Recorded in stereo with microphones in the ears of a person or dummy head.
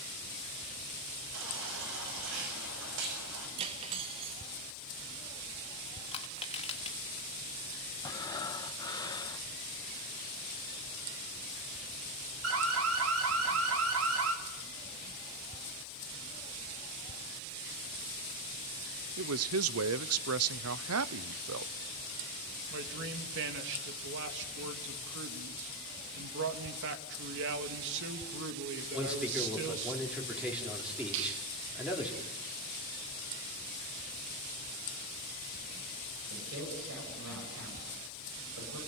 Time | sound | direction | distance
1.3 | a baby crying | 70° right (ahead or behind) | 7 m
3.6 | cutlery clinking | 30° right (ahead or behind) | 1.0 m
6.1 | crushing | 30° left (ahead or behind) | 2.5 m
8.0 | breathing | 20° left (ahead or behind) | 0.9 m
12.4 | an alarm | 80° right | 3 m
19.2 | a man speaking | 75° right (ahead or behind) | 0.9 m
22.7 | a man speaking | 65° right (ahead or behind) | 3 m
28.9 | a man speaking | 5° right (ahead or behind) | 4.5 m
31.1 | a finger snap | 70° right (ahead or behind) | 1.7 m
36.3 | a man speaking | 80° right | 10 m